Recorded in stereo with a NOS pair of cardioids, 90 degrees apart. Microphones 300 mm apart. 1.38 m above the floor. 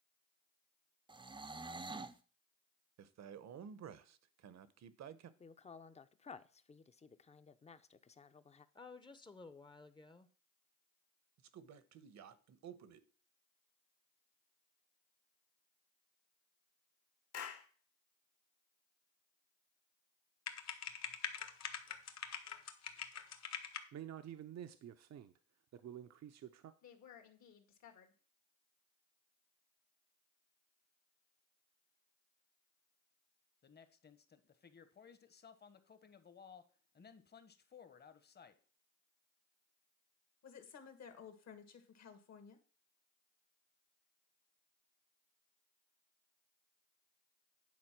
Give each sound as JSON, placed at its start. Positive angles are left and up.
{"t": 1.1, "sound": "snoring", "azimuth_deg": -15, "distance_m": 0.6}
{"t": 3.0, "sound": "a man speaking", "azimuth_deg": -60, "distance_m": 0.9}
{"t": 5.4, "sound": "a woman speaking", "azimuth_deg": 20, "distance_m": 0.7}
{"t": 8.8, "sound": "a woman speaking", "azimuth_deg": 15, "distance_m": 0.7}
{"t": 11.4, "sound": "a man speaking", "azimuth_deg": -65, "distance_m": 1.0}
{"t": 17.3, "sound": "a clap", "azimuth_deg": 55, "distance_m": 2.0}
{"t": 20.5, "sound": "typing on a keyboard", "azimuth_deg": 60, "distance_m": 1.2}
{"t": 23.9, "sound": "a man speaking", "azimuth_deg": -60, "distance_m": 0.7}
{"t": 26.8, "sound": "a woman speaking", "azimuth_deg": 65, "distance_m": 1.9}
{"t": 33.6, "sound": "a man speaking", "azimuth_deg": 35, "distance_m": 1.1}
{"t": 40.4, "sound": "a woman speaking", "azimuth_deg": 60, "distance_m": 1.7}